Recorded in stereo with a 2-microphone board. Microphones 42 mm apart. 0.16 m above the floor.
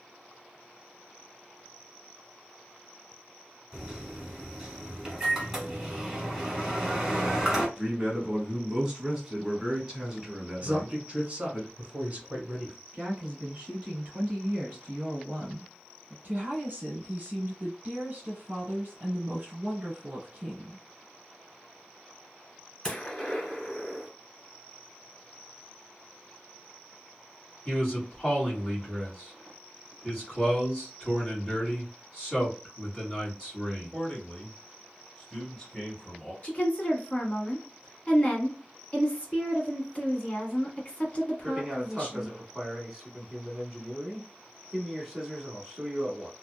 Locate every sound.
3.7 s a microwave: 10° right (ahead or behind), 1.1 m
7.8 s a man speaking: 10° right (ahead or behind), 1.4 m
10.6 s a man speaking: 35° right (ahead or behind), 1.2 m
12.9 s a woman speaking: 25° right (ahead or behind), 1.5 m
16.2 s a woman speaking: 45° right (ahead or behind), 1.5 m
22.8 s a gunshot: 20° left (ahead or behind), 1.4 m
27.6 s a man speaking: 20° left (ahead or behind), 1.5 m
33.9 s a man speaking: 10° left (ahead or behind), 1.3 m
36.4 s a woman speaking: 35° left (ahead or behind), 1.1 m
41.4 s a man speaking: 15° right (ahead or behind), 1.1 m